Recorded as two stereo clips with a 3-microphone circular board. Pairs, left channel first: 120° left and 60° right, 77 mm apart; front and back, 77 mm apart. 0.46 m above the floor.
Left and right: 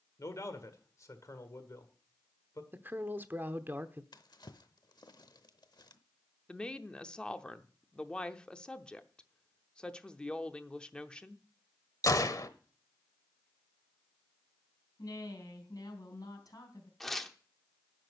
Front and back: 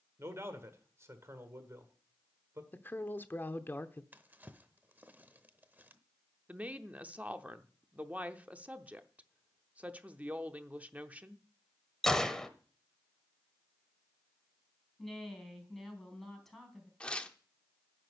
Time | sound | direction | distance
0.2 | a man speaking | 140° left | 1.7 m
2.7 | a woman speaking | 30° right | 0.8 m
4.1 | a drawer | 115° left | 0.8 m
6.5 | a woman speaking | 170° left | 0.7 m
12.0 | a gunshot | 85° left | 0.9 m
15.0 | a woman speaking | 85° left | 3.5 m
17.0 | tearing paper | 40° left | 0.8 m